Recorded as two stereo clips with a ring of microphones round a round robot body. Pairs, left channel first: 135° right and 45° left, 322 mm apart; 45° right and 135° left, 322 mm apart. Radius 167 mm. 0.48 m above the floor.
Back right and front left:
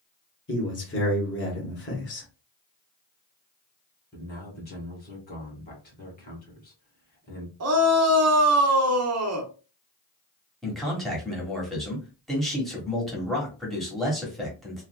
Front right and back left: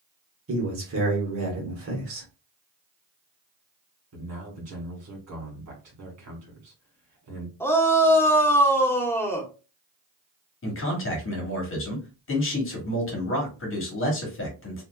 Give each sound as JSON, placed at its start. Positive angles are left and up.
{"t": 0.5, "sound": "a man speaking", "azimuth_deg": 175, "distance_m": 1.6}
{"t": 4.1, "sound": "a man speaking", "azimuth_deg": 165, "distance_m": 2.0}
{"t": 7.6, "sound": "a shout", "azimuth_deg": 35, "distance_m": 1.0}
{"t": 10.6, "sound": "a man speaking", "azimuth_deg": -45, "distance_m": 1.5}